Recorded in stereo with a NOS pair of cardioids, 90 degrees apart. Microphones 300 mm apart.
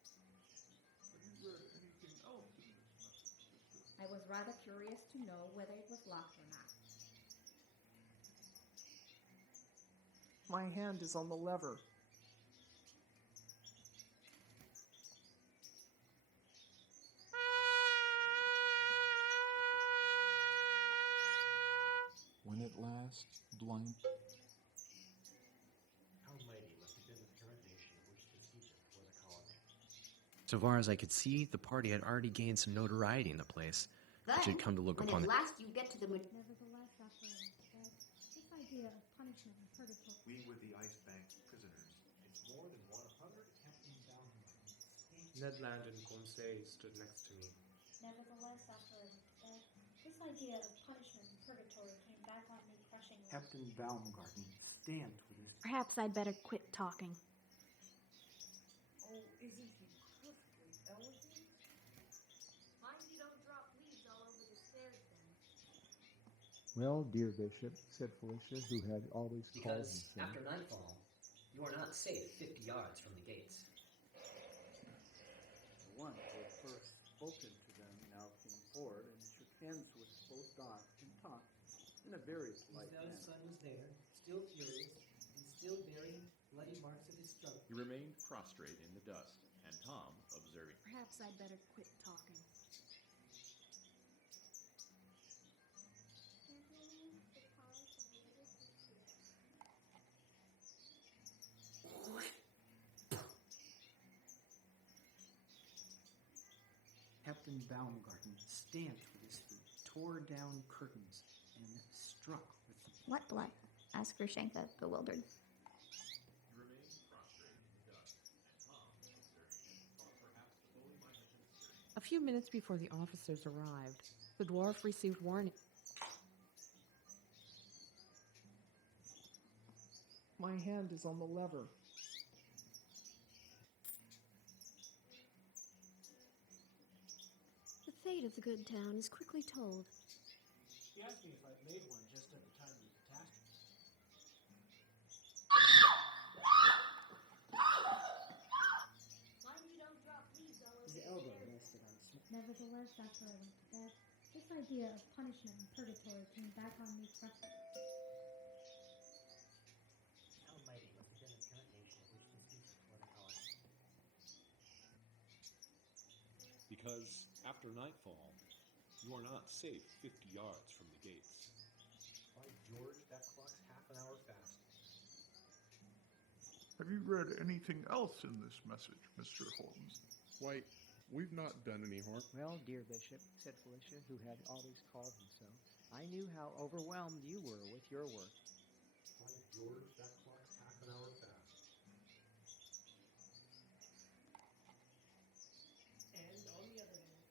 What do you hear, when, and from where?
1.1 s a man speaking: 70° right, 1.9 m
4.0 s a woman speaking: 35° left, 1.8 m
10.5 s a woman speaking: 10° right, 1.0 m
17.3 s a trumpet: 55° right, 0.7 m
22.4 s a man speaking: 15° right, 0.9 m
24.0 s a cowbell: 50° right, 2.5 m
26.2 s a man speaking: 5° right, 8 m
30.5 s a man speaking: 55° right, 0.5 m
34.3 s a woman speaking: 50° left, 3 m
36.3 s a woman speaking: 55° left, 1.3 m
40.2 s a man speaking: 60° left, 3 m
42.2 s a man speaking: 25° right, 7.5 m
43.6 s a man speaking: 30° right, 7.5 m
45.3 s a man speaking: 50° right, 2.5 m
48.0 s a woman speaking: 20° left, 5.5 m
53.3 s a man speaking: 5° left, 2.5 m
55.6 s a woman speaking: 5° right, 0.8 m
59.0 s a woman speaking: 10° right, 5 m
62.8 s a woman speaking: 50° right, 4 m
66.8 s a man speaking: 10° left, 0.6 m
69.5 s a man speaking: 30° right, 6 m
74.1 s breathing: 30° right, 1.6 m
75.8 s a man speaking: 5° left, 2.5 m
82.7 s a man speaking: 60° right, 5.5 m
87.7 s a man speaking: straight ahead, 1.6 m
90.8 s a woman speaking: 35° right, 1.4 m
96.4 s a woman speaking: 10° left, 10 m
101.8 s throat clearing: 55° right, 2 m
107.2 s a man speaking: 45° right, 2 m
113.1 s a woman speaking: 60° left, 1.0 m
116.5 s a man speaking: 60° right, 4.5 m
122.0 s a woman speaking: 55° right, 0.6 m
126.0 s a clap: 10° right, 6.5 m
130.4 s a woman speaking: 25° right, 0.8 m
133.8 s a dropped coin: 40° left, 0.8 m
137.9 s a woman speaking: 50° left, 0.6 m
140.9 s a man speaking: 15° left, 7 m
145.5 s a scream: 15° right, 1.1 m
149.4 s a woman speaking: 20° left, 3.5 m
150.9 s a man speaking: 25° left, 1.8 m
152.3 s a woman speaking: 35° left, 1.6 m
157.4 s a doorbell: 15° right, 4 m
160.4 s a man speaking: 5° right, 5.5 m
166.7 s a man speaking: 20° right, 1.4 m
172.3 s a man speaking: straight ahead, 10 m
176.8 s a man speaking: 65° right, 1.0 m
180.4 s a man speaking: 30° right, 0.7 m
182.3 s a man speaking: 5° left, 0.8 m
189.2 s a man speaking: 60° right, 7 m
196.1 s a man speaking: 20° right, 7 m